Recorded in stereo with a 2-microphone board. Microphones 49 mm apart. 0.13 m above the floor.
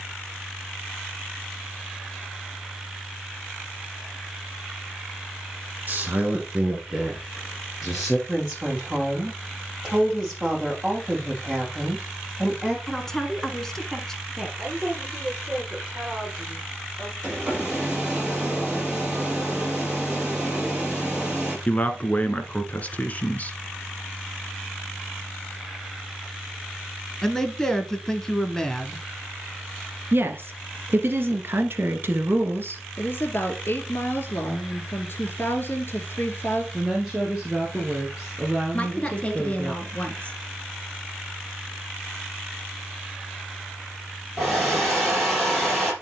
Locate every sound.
5.9 s a man speaking: 35° right (ahead or behind), 1.8 m; by 8.2 s 5° left (ahead or behind), 2.0 m
8.3 s a woman speaking: 10° right (ahead or behind), 6.5 m
12.9 s a woman speaking: 10° left (ahead or behind), 1.6 m
14.6 s a woman speaking: 20° right (ahead or behind), 6 m
17.2 s a hair dryer: 15° right (ahead or behind), 4.5 m
21.7 s a man speaking: 30° left (ahead or behind), 1.3 m
27.2 s a man speaking: 10° left (ahead or behind), 1.1 m
30.1 s a woman speaking: 45° right (ahead or behind), 1.5 m
33.0 s a woman speaking: 45° left (ahead or behind), 2.5 m
36.7 s a woman speaking: 5° right (ahead or behind), 2 m
38.7 s a woman speaking: 25° left (ahead or behind), 2.0 m
44.4 s a hair dryer: 5° right (ahead or behind), 4.5 m